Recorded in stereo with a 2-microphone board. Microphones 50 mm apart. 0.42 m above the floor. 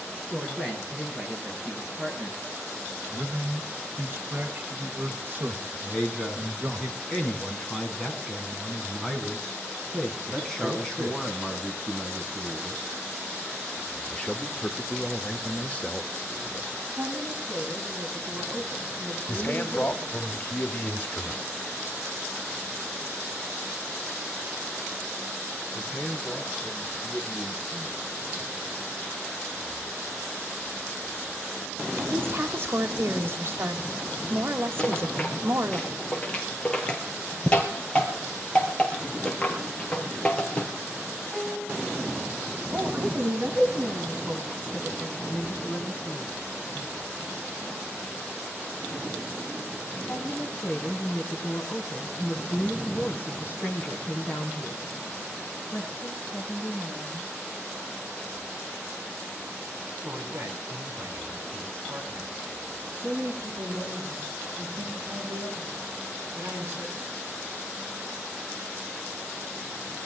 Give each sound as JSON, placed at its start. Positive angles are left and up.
{"t": 0.3, "sound": "a woman speaking", "side_deg": 5, "distance_m": 7.5}
{"t": 3.1, "sound": "a man speaking", "side_deg": -30, "distance_m": 1.7}
{"t": 5.8, "sound": "a man speaking", "side_deg": 10, "distance_m": 4.0}
{"t": 10.3, "sound": "a man speaking", "side_deg": 10, "distance_m": 3.0}
{"t": 14.1, "sound": "a man speaking", "side_deg": 25, "distance_m": 1.2}
{"t": 16.9, "sound": "a woman speaking", "side_deg": -30, "distance_m": 4.0}
{"t": 19.3, "sound": "a man speaking", "side_deg": 40, "distance_m": 1.9}
{"t": 25.7, "sound": "a man speaking", "side_deg": 25, "distance_m": 5.0}
{"t": 32.0, "sound": "a woman speaking", "side_deg": -45, "distance_m": 1.8}
{"t": 34.8, "sound": "a rattle", "side_deg": 20, "distance_m": 4.0}
{"t": 41.3, "sound": "a piano", "side_deg": 5, "distance_m": 1.4}
{"t": 42.7, "sound": "a woman speaking", "side_deg": -25, "distance_m": 4.0}
{"t": 45.3, "sound": "a man speaking", "side_deg": 45, "distance_m": 3.0}
{"t": 50.0, "sound": "a woman speaking", "side_deg": 35, "distance_m": 3.5}
{"t": 55.7, "sound": "a woman speaking", "side_deg": 30, "distance_m": 7.5}
{"t": 60.0, "sound": "a woman speaking", "side_deg": -45, "distance_m": 4.5}
{"t": 62.9, "sound": "a man speaking", "side_deg": -30, "distance_m": 5.5}